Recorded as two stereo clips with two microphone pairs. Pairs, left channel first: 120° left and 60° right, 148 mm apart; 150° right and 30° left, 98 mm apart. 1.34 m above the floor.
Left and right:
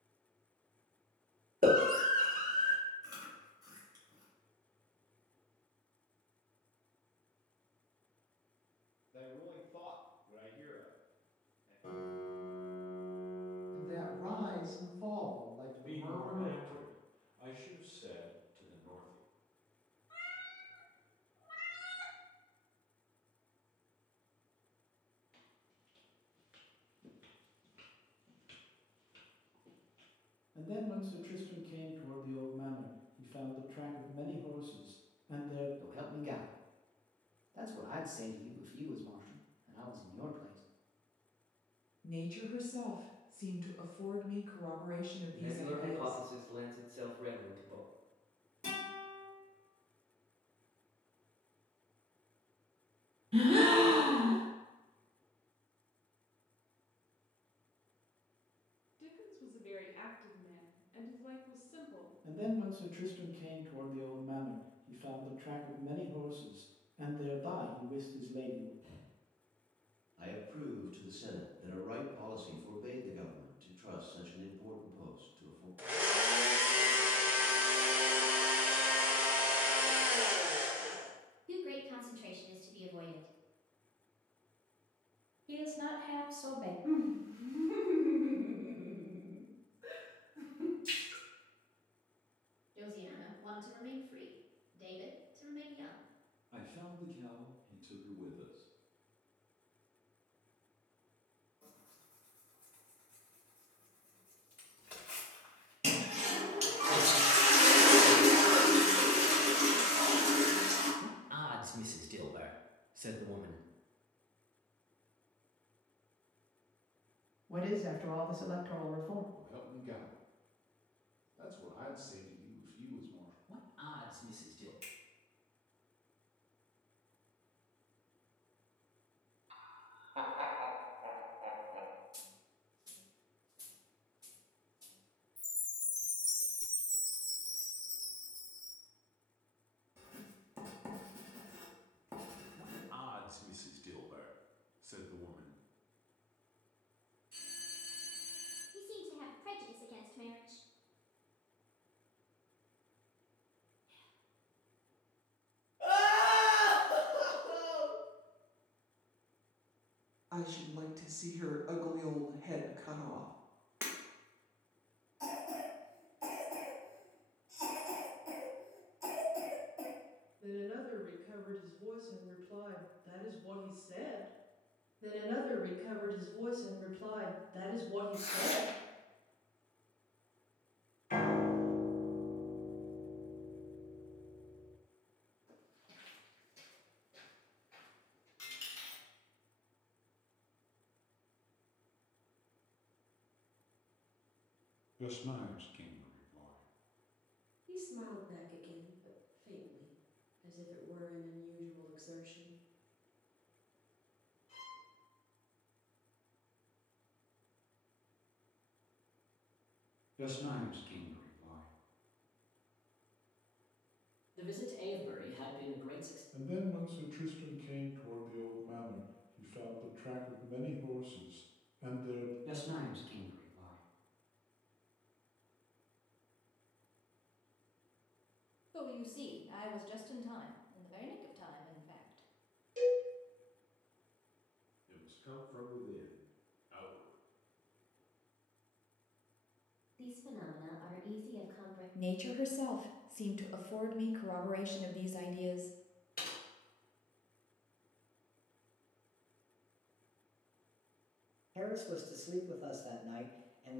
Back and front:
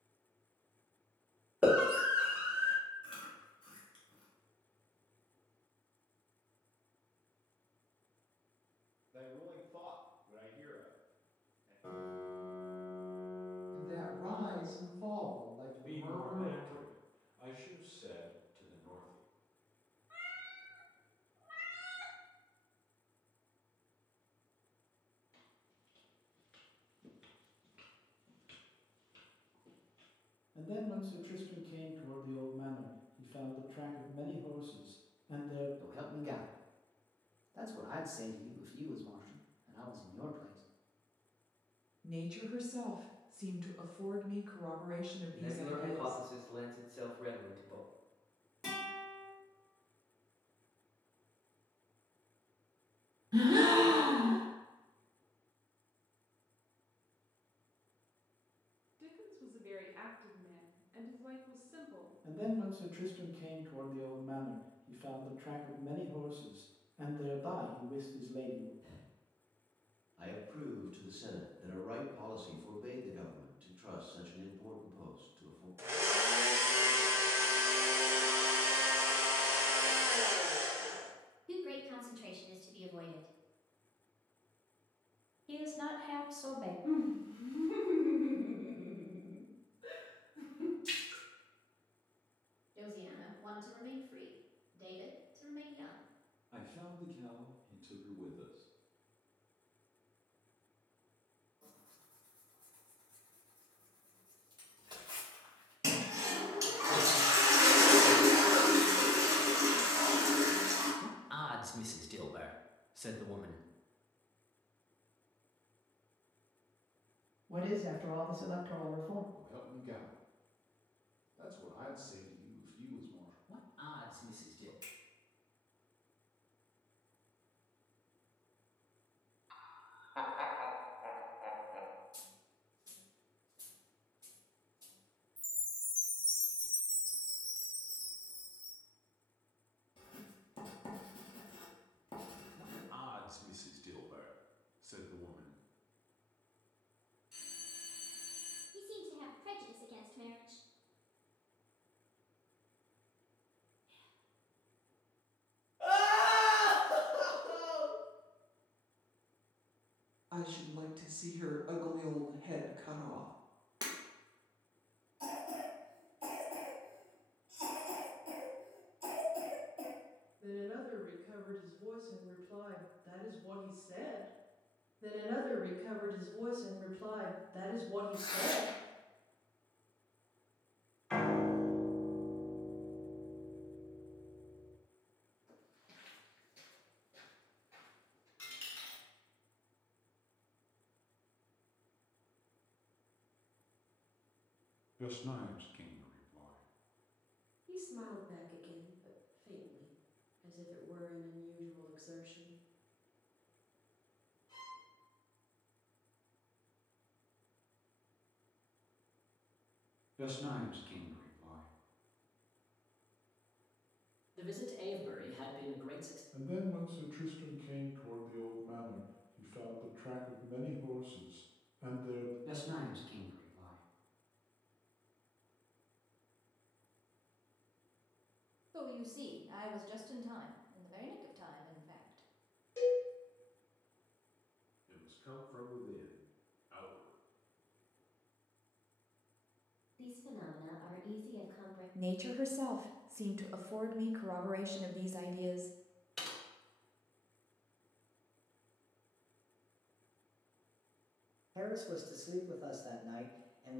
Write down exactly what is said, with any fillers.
That ruling thought that I hear of. And that rise and fall, like the murmur. I should have said to the north. And then when Sir Tristram came toward the old manor, he found the track of many horses, and there... So help me God. That's what I'd say to you if you was Marshal, and I was in your place. Nature herself seemed to afford me corroboration of these ideas. Nebular hypothesis lends itself readily to both. Dickens was a very active man, and his life was simple. And then when Sir Tristram came toward the old manor, he found the track of many horses, and thereby he wist his lady. I approved to the Senate that a right policy forbade the government to trust such an important post to a full... Too great concentration is to be avoided. He is not half so bad. Josiana wanted to remain free. David to remain young. I found the cow and took her with us. Odds, Missus Dilber, said the woman. What is, after all, this electoral reform? Well, help me God. That's what I'd say to you if you was Marshal. What odds, Missus Dilber? Missus Dilber, said the woman. You seem to have prejudice against marriage. I should like to see her ugly old head cut off. Then another recovered his voice and replied, "That is what he said." Then another recovered his voice and replied, "That is what he said." Just nice, came the reply. He smiled back again, but faintly, as if it were an unusual exertion. Just nice, came the reply. The visit to Avebury had been a great success. And then when Sir Tristram came toward the old manor, he found the track of many horses, and there... Just nice, came the reply. Oh, you see, I was just in time, in the very nick of time, in fact. It was come from within, outward. These phenomena are easy of comprehension. Nature herself seemed to afford me corroboration of these ideas. Harris was to sleep with us that night,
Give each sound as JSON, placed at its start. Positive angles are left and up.
{"t": 1.6, "sound": "a scream", "azimuth_deg": -45, "distance_m": 1.5}
{"t": 3.0, "sound": "chewing", "azimuth_deg": -125, "distance_m": 1.1}
{"t": 9.1, "sound": "a man speaking", "azimuth_deg": 90, "distance_m": 0.8}
{"t": 11.8, "sound": "a piano", "azimuth_deg": 135, "distance_m": 1.1}
{"t": 13.7, "sound": "a woman speaking", "azimuth_deg": 5, "distance_m": 1.8}
{"t": 15.7, "sound": "a man speaking", "azimuth_deg": -60, "distance_m": 1.6}
{"t": 20.1, "sound": "a cat meowing", "azimuth_deg": 75, "distance_m": 0.6}
{"t": 25.3, "sound": "footsteps", "azimuth_deg": -155, "distance_m": 1.5}
{"t": 30.6, "sound": "a man speaking", "azimuth_deg": 180, "distance_m": 0.8}
{"t": 35.8, "sound": "a man speaking", "azimuth_deg": -30, "distance_m": 1.1}
{"t": 42.0, "sound": "a woman speaking", "azimuth_deg": 105, "distance_m": 0.7}
{"t": 45.3, "sound": "a man speaking", "azimuth_deg": -60, "distance_m": 1.1}
{"t": 48.6, "sound": "a guitar", "azimuth_deg": 115, "distance_m": 1.5}
{"t": 53.3, "sound": "a gasp", "azimuth_deg": -15, "distance_m": 0.6}
{"t": 59.0, "sound": "a woman speaking", "azimuth_deg": 90, "distance_m": 0.6}
{"t": 62.2, "sound": "a man speaking", "azimuth_deg": -40, "distance_m": 1.1}
{"t": 68.8, "sound": "breathing", "azimuth_deg": -15, "distance_m": 1.7}
{"t": 70.2, "sound": "a man speaking", "azimuth_deg": -45, "distance_m": 1.0}
{"t": 75.8, "sound": "a blender", "azimuth_deg": 5, "distance_m": 0.5}
{"t": 81.5, "sound": "a woman speaking", "azimuth_deg": -55, "distance_m": 0.9}
{"t": 85.5, "sound": "a woman speaking", "azimuth_deg": -55, "distance_m": 0.9}
{"t": 86.8, "sound": "laughter", "azimuth_deg": -130, "distance_m": 1.1}
{"t": 90.8, "sound": "a splash", "azimuth_deg": -65, "distance_m": 1.9}
{"t": 92.8, "sound": "a woman speaking", "azimuth_deg": -25, "distance_m": 1.8}
{"t": 96.5, "sound": "a man speaking", "azimuth_deg": -40, "distance_m": 1.5}
{"t": 101.6, "sound": "tearing paper", "azimuth_deg": 15, "distance_m": 1.2}
{"t": 105.8, "sound": "a toilet flushing", "azimuth_deg": -20, "distance_m": 0.6}
{"t": 111.0, "sound": "a man speaking", "azimuth_deg": -60, "distance_m": 0.5}
{"t": 117.5, "sound": "a man speaking", "azimuth_deg": 35, "distance_m": 1.3}
{"t": 119.3, "sound": "a man speaking", "azimuth_deg": 0, "distance_m": 1.9}
{"t": 123.5, "sound": "a man speaking", "azimuth_deg": -155, "distance_m": 1.3}
{"t": 124.8, "sound": "a finger snap", "azimuth_deg": -15, "distance_m": 1.1}
{"t": 129.5, "sound": "laughter", "azimuth_deg": -55, "distance_m": 0.6}
{"t": 132.1, "sound": "a dropped coin", "azimuth_deg": 0, "distance_m": 1.4}
{"t": 135.4, "sound": "a chime", "azimuth_deg": -10, "distance_m": 1.3}
{"t": 140.0, "sound": "writing", "azimuth_deg": -135, "distance_m": 0.7}
{"t": 142.6, "sound": "a man speaking", "azimuth_deg": 5, "distance_m": 0.5}
{"t": 147.3, "sound": "a bell", "azimuth_deg": -60, "distance_m": 1.5}
{"t": 148.7, "sound": "a woman speaking", "azimuth_deg": 40, "distance_m": 0.5}
{"t": 153.9, "sound": "whispering", "azimuth_deg": -175, "distance_m": 1.2}
{"t": 155.8, "sound": "crying", "azimuth_deg": 125, "distance_m": 1.1}
{"t": 160.3, "sound": "a woman speaking", "azimuth_deg": 10, "distance_m": 0.7}
{"t": 163.8, "sound": "breaking glass", "azimuth_deg": 10, "distance_m": 0.7}
{"t": 165.2, "sound": "a cough", "azimuth_deg": 10, "distance_m": 1.1}
{"t": 170.4, "sound": "a woman speaking", "azimuth_deg": -35, "distance_m": 1.8}
{"t": 175.0, "sound": "a woman speaking", "azimuth_deg": -35, "distance_m": 1.2}
{"t": 178.1, "sound": "tearing paper", "azimuth_deg": 165, "distance_m": 0.5}
{"t": 181.1, "sound": "a piano", "azimuth_deg": 120, "distance_m": 0.7}
{"t": 185.5, "sound": "footsteps", "azimuth_deg": -55, "distance_m": 1.7}
{"t": 188.4, "sound": "a dropped coin", "azimuth_deg": 165, "distance_m": 1.4}
{"t": 195.0, "sound": "a man speaking", "azimuth_deg": 135, "distance_m": 0.6}
{"t": 197.7, "sound": "a woman speaking", "azimuth_deg": -45, "distance_m": 1.1}
{"t": 204.5, "sound": "a violin", "azimuth_deg": 165, "distance_m": 1.3}
{"t": 210.2, "sound": "a man speaking", "azimuth_deg": 100, "distance_m": 1.1}
{"t": 214.4, "sound": "a man speaking", "azimuth_deg": 115, "distance_m": 1.3}
{"t": 216.3, "sound": "a man speaking", "azimuth_deg": -40, "distance_m": 1.9}
{"t": 222.4, "sound": "a man speaking", "azimuth_deg": -15, "distance_m": 1.2}
{"t": 228.7, "sound": "a woman speaking", "azimuth_deg": 70, "distance_m": 0.7}
{"t": 232.8, "sound": "a cowbell", "azimuth_deg": -85, "distance_m": 1.0}
{"t": 234.9, "sound": "a man speaking", "azimuth_deg": 140, "distance_m": 1.1}
{"t": 240.0, "sound": "a woman speaking", "azimuth_deg": -165, "distance_m": 0.9}
{"t": 241.9, "sound": "a woman speaking", "azimuth_deg": 90, "distance_m": 0.5}
{"t": 246.2, "sound": "typing on a keyboard", "azimuth_deg": 115, "distance_m": 0.8}
{"t": 251.6, "sound": "a man speaking", "azimuth_deg": -15, "distance_m": 0.7}